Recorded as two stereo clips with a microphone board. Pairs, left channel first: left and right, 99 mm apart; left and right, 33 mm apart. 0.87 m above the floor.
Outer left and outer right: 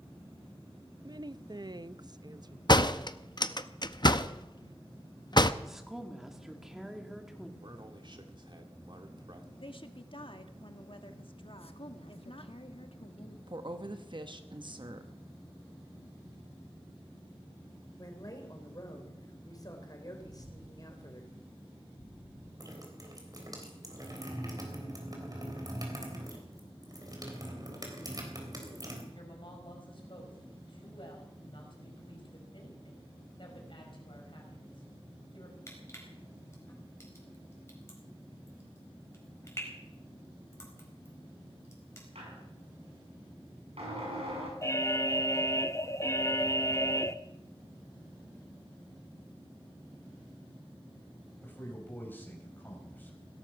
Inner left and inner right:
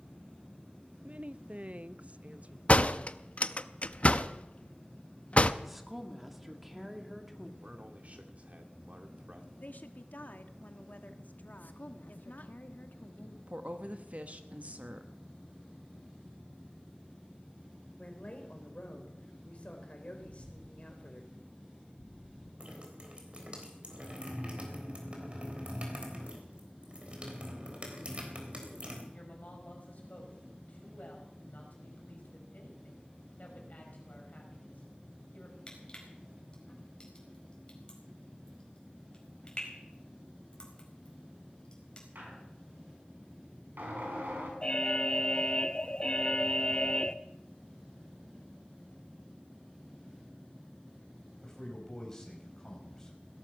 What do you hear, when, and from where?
1.0 s a woman speaking: 45° right (ahead or behind), 0.5 m
2.7 s a door slam: 45° left (ahead or behind), 0.6 m
5.6 s a woman speaking: 5° right (ahead or behind), 2 m
7.6 s a man speaking: 50° right (ahead or behind), 2 m
9.6 s a woman speaking: 60° left (ahead or behind), 1.4 m
11.6 s a woman speaking: 70° left (ahead or behind), 1.4 m
13.5 s a woman speaking: 50° right (ahead or behind), 1.0 m
18.0 s a woman speaking: 40° left (ahead or behind), 3.5 m
20.2 s an explosion: 40° left (ahead or behind), 1.4 m
22.6 s dripping: 40° right (ahead or behind), 3.5 m
29.1 s a woman speaking: 55° left (ahead or behind), 5 m
35.7 s crushing: 25° left (ahead or behind), 4.5 m
42.1 s a squeak: 75° right (ahead or behind), 5.5 m
44.6 s an alarm: 30° left (ahead or behind), 0.6 m
51.4 s a man speaking: 20° left (ahead or behind), 4.5 m